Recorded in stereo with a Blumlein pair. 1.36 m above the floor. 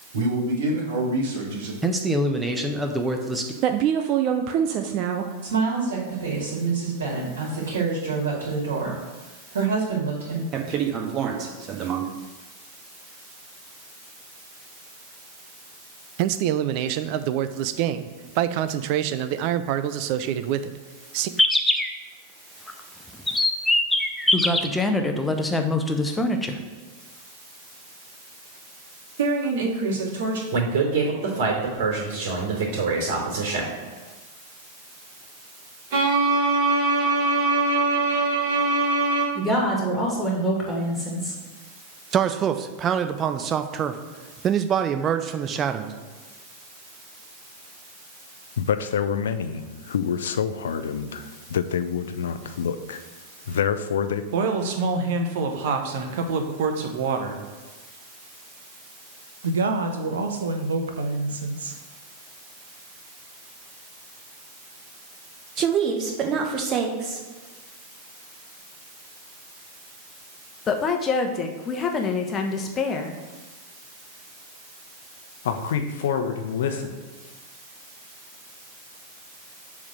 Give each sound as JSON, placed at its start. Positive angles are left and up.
{"t": 0.1, "sound": "a man speaking", "azimuth_deg": -60, "distance_m": 3.0}
{"t": 1.8, "sound": "a man speaking", "azimuth_deg": -5, "distance_m": 0.9}
{"t": 3.6, "sound": "a woman speaking", "azimuth_deg": -40, "distance_m": 0.5}
{"t": 5.4, "sound": "a woman speaking", "azimuth_deg": -65, "distance_m": 2.5}
{"t": 10.5, "sound": "a man speaking", "azimuth_deg": -30, "distance_m": 1.6}
{"t": 16.2, "sound": "a man speaking", "azimuth_deg": -45, "distance_m": 0.6}
{"t": 21.4, "sound": "a bird", "azimuth_deg": 10, "distance_m": 0.5}
{"t": 24.3, "sound": "a woman speaking", "azimuth_deg": 10, "distance_m": 0.8}
{"t": 29.2, "sound": "a woman speaking", "azimuth_deg": -60, "distance_m": 2.0}
{"t": 30.5, "sound": "a man speaking", "azimuth_deg": -55, "distance_m": 3.0}
{"t": 35.9, "sound": "a violin", "azimuth_deg": -55, "distance_m": 2.0}
{"t": 39.4, "sound": "a woman speaking", "azimuth_deg": 0, "distance_m": 2.5}
{"t": 42.1, "sound": "a man speaking", "azimuth_deg": -25, "distance_m": 0.6}
{"t": 48.6, "sound": "a man speaking", "azimuth_deg": 60, "distance_m": 0.5}
{"t": 54.3, "sound": "a man speaking", "azimuth_deg": -55, "distance_m": 1.2}
{"t": 59.4, "sound": "a woman speaking", "azimuth_deg": -70, "distance_m": 1.0}
{"t": 65.6, "sound": "a woman speaking", "azimuth_deg": -30, "distance_m": 1.5}
{"t": 70.7, "sound": "a woman speaking", "azimuth_deg": 25, "distance_m": 1.0}
{"t": 75.5, "sound": "a man speaking", "azimuth_deg": 55, "distance_m": 1.0}